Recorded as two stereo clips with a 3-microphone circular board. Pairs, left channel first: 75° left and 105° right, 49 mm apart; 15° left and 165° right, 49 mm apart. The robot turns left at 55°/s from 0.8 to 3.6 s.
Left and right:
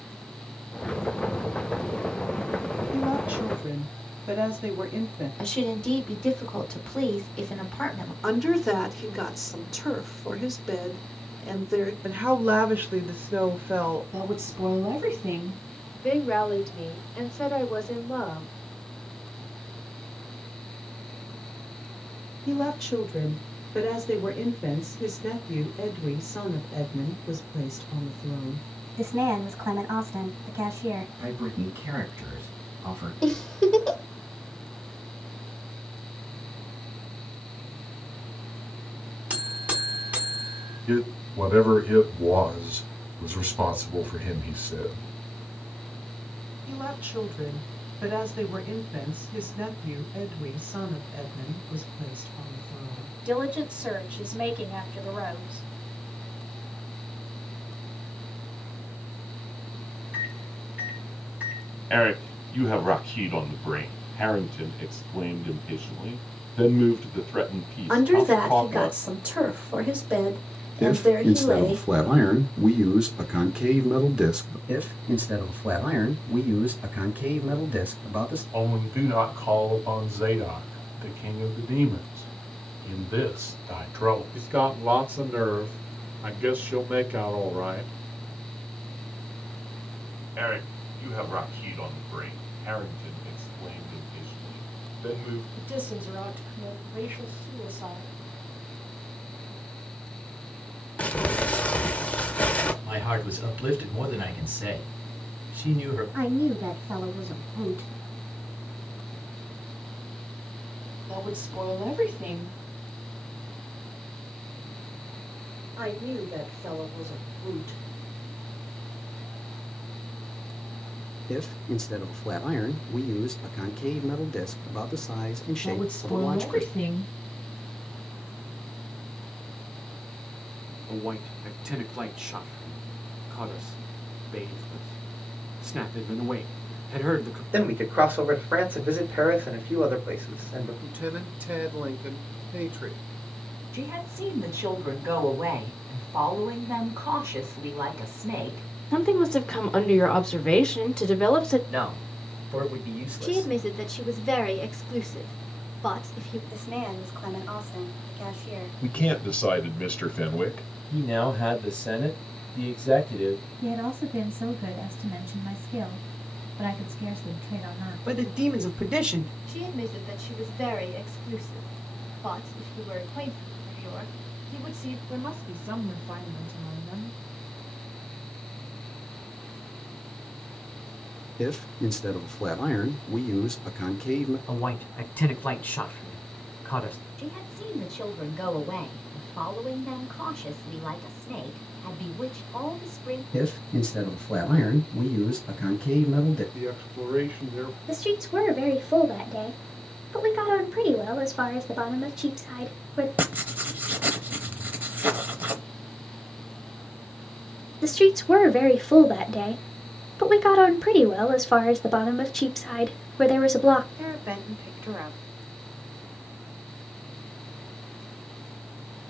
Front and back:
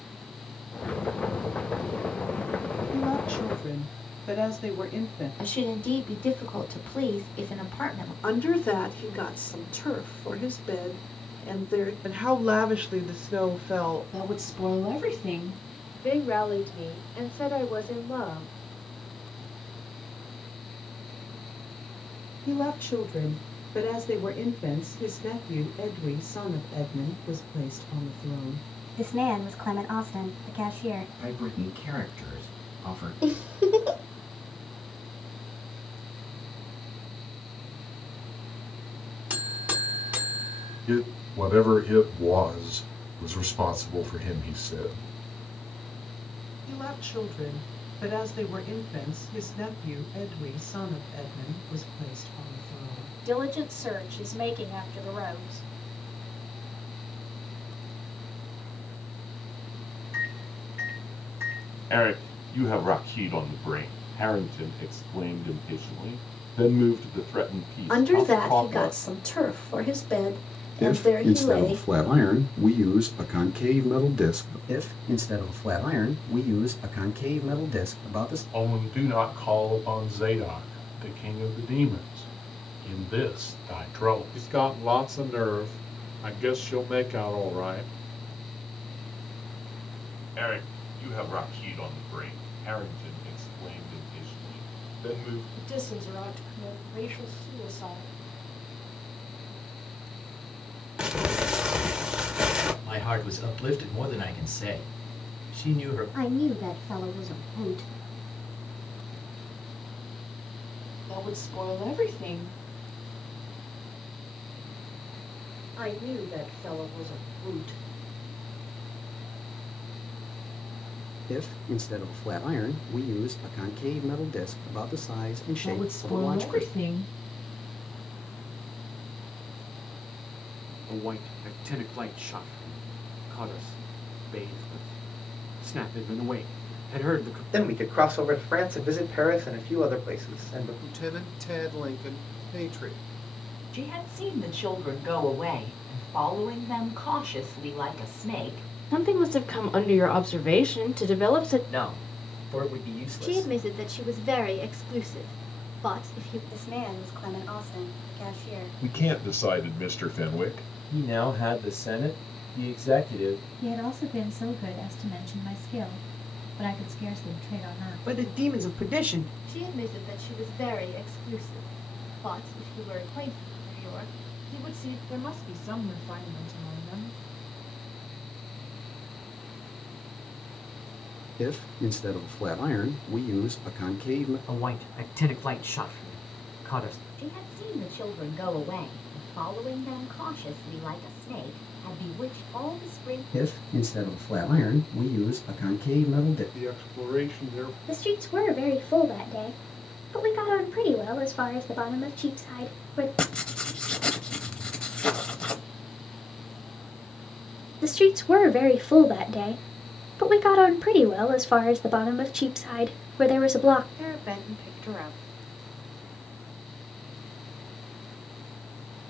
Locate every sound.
2.9 s a woman speaking: 25° right, 2.5 m; by 5.3 s 65° right, 2.5 m
5.4 s a woman speaking: 20° left, 1.5 m
8.2 s a woman speaking: 15° right, 1.0 m
12.0 s a woman speaking: 110° right, 1.1 m
14.1 s a woman speaking: 80° right, 2.5 m
16.0 s a woman speaking: 10° left, 1.2 m
22.5 s a woman speaking: 10° right, 1.3 m
29.0 s a woman speaking: 115° right, 2.5 m
31.2 s a man speaking: 130° right, 2 m
33.2 s a giggle: 150° left, 0.9 m
39.3 s a buzzer: 140° right, 1.4 m
40.9 s a man speaking: 140° right, 1.8 m
46.7 s a woman speaking: 50° right, 3 m
53.2 s a woman speaking: 165° right, 1.3 m
60.1 s a microwave: 155° right, 1.2 m
61.9 s a man speaking: 5° right, 2.5 m
67.9 s a woman speaking: 50° right, 1.8 m
70.8 s a man speaking: 140° right, 0.7 m
74.7 s a man speaking: 150° right, 1.4 m
78.5 s a man speaking: 95° right, 2.5 m
84.3 s a man speaking: 85° right, 1.0 m
90.4 s a man speaking: 60° right, 2.5 m
95.6 s a woman speaking: 55° right, 3 m
101.0 s crumpling: 130° left, 0.6 m
102.8 s a man speaking: 50° right, 3 m
106.1 s a woman speaking: 70° right, 2.5 m
111.1 s a woman speaking: 45° right, 3 m
115.8 s a woman speaking: 105° right, 2.5 m
121.3 s a man speaking: 30° left, 0.7 m
125.6 s a woman speaking: 15° left, 1.9 m
130.9 s a man speaking: 165° right, 0.9 m
137.5 s a man speaking: 125° right, 1.5 m
140.8 s a man speaking: 65° right, 1.0 m
143.7 s a woman speaking: 85° right, 2.5 m
148.9 s a woman speaking: 35° left, 0.9 m
151.7 s a man speaking: 50° right, 2 m
153.2 s a woman speaking: 140° left, 0.8 m
156.5 s a woman speaking: 35° right, 2 m
158.8 s a man speaking: 15° left, 1.3 m
160.9 s a man speaking: 5° right, 2 m
163.6 s a woman speaking: 65° right, 3 m
168.1 s a man speaking: 160° right, 1.0 m
169.5 s a woman speaking: 25° right, 2.5 m
175.1 s a woman speaking: 75° right, 1.9 m
181.4 s a man speaking: 20° left, 0.8 m
184.5 s a man speaking: 30° left, 1.1 m
187.2 s a woman speaking: straight ahead, 1.8 m
193.3 s a man speaking: 10° left, 1.6 m
196.5 s a man speaking: 90° right, 1.1 m
197.9 s a woman speaking: 30° right, 1.1 m
203.2 s writing: 55° right, 0.6 m
207.8 s a woman speaking: 150° left, 0.7 m
214.0 s a woman speaking: 130° right, 1.3 m